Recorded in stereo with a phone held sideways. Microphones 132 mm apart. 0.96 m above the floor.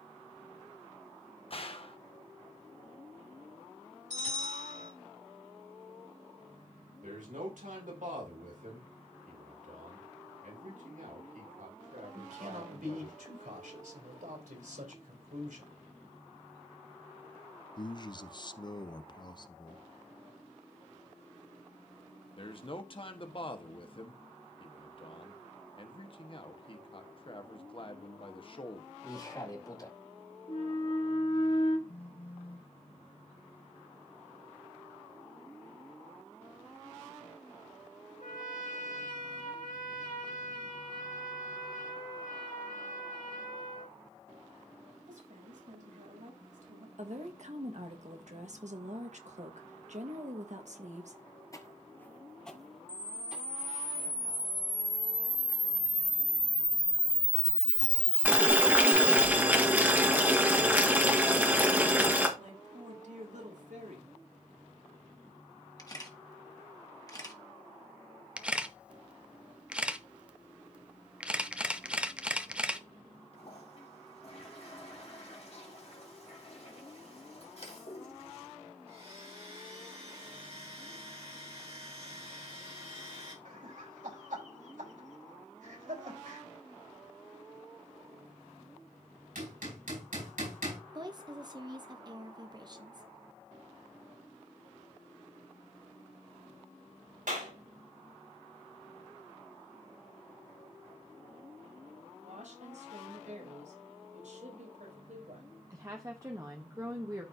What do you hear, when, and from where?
1.5 s a gunshot: 45° left (ahead or behind), 0.9 m
4.1 s a bell: 75° right (ahead or behind), 6.5 m
7.0 s a man speaking: 80° right, 6.5 m
12.1 s a man speaking: 80° right, 4 m
17.8 s a man speaking: 35° left (ahead or behind), 0.6 m
22.4 s a man speaking: 40° left (ahead or behind), 1.2 m
29.0 s a man speaking: 30° left (ahead or behind), 2 m
30.5 s a flute: 60° left (ahead or behind), 2.5 m
31.9 s a phone buzzing: 45° left (ahead or behind), 3 m
38.2 s a trumpet: 80° left, 3.5 m
45.1 s a woman speaking: 80° right, 6.5 m
47.0 s a woman speaking: 60° right (ahead or behind), 1.4 m
51.5 s footsteps: 25° left (ahead or behind), 1.0 m; by 53.5 s 5° right (ahead or behind), 1.9 m
52.9 s a camera shutter: 10° right (ahead or behind), 0.9 m
58.2 s boiling: 15° right (ahead or behind), 1.8 m
62.4 s a man speaking: 70° right (ahead or behind), 2 m
65.8 s a camera shutter: 25° left (ahead or behind), 1.6 m
68.4 s a camera shutter: 10° right (ahead or behind), 0.7 m
73.3 s a toilet flushing: 50° left (ahead or behind), 2.5 m
78.9 s a blender: 50° right (ahead or behind), 3 m
83.5 s laughter: 75° right (ahead or behind), 4 m
89.3 s hammering: 80° right, 5.5 m
91.0 s a woman speaking: 30° right (ahead or behind), 0.8 m
97.3 s a clap: 85° right, 5.5 m
102.2 s a woman speaking: 70° right (ahead or behind), 7.5 m
105.7 s a woman speaking: 25° right (ahead or behind), 0.9 m